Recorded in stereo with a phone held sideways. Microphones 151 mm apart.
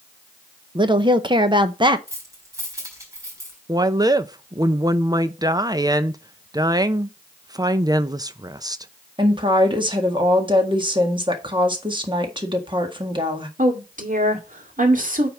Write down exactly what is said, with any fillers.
Little he'll care about that. Why live when one might die, and, dying, find endless rest? And pride is head of all deadly sins that caused this knight to depart from Gala. Oh dear, I'm so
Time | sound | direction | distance
0.8 | a woman speaking | 30° right (ahead or behind) | 0.8 m
2.1 | keys jangling | 20° right (ahead or behind) | 4.5 m
3.7 | a woman speaking | 25° right (ahead or behind) | 0.6 m
9.2 | a woman speaking | 35° right (ahead or behind) | 1.7 m
13.6 | a woman speaking | 65° right (ahead or behind) | 2 m